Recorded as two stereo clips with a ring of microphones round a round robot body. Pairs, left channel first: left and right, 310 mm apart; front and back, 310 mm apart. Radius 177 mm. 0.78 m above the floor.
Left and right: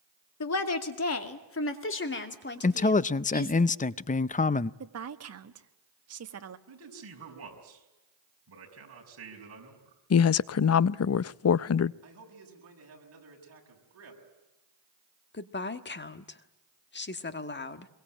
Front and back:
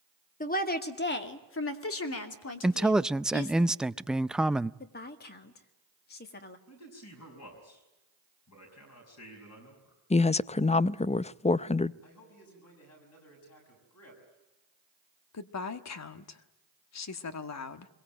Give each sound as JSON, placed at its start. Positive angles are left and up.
{"t": 0.4, "sound": "a woman speaking", "azimuth_deg": 65, "distance_m": 2.0}
{"t": 2.6, "sound": "a man speaking", "azimuth_deg": 95, "distance_m": 0.5}
{"t": 4.8, "sound": "a woman speaking", "azimuth_deg": -55, "distance_m": 1.5}
{"t": 6.7, "sound": "a man speaking", "azimuth_deg": -45, "distance_m": 5.0}
{"t": 10.1, "sound": "a woman speaking", "azimuth_deg": 65, "distance_m": 0.5}
{"t": 12.0, "sound": "a man speaking", "azimuth_deg": -50, "distance_m": 7.5}
{"t": 15.3, "sound": "a woman speaking", "azimuth_deg": 35, "distance_m": 1.4}